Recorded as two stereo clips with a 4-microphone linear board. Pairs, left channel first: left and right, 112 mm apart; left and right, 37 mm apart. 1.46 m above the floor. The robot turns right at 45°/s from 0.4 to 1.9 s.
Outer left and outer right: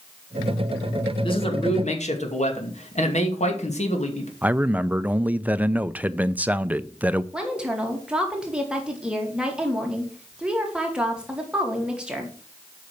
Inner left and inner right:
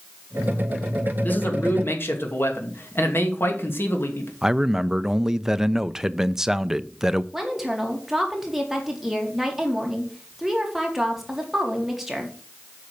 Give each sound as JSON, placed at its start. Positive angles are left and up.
{"t": 1.2, "sound": "a man speaking", "azimuth_deg": 45, "distance_m": 2.5}
{"t": 4.4, "sound": "a man speaking", "side_deg": -15, "distance_m": 0.5}
{"t": 7.3, "sound": "a woman speaking", "side_deg": -10, "distance_m": 2.5}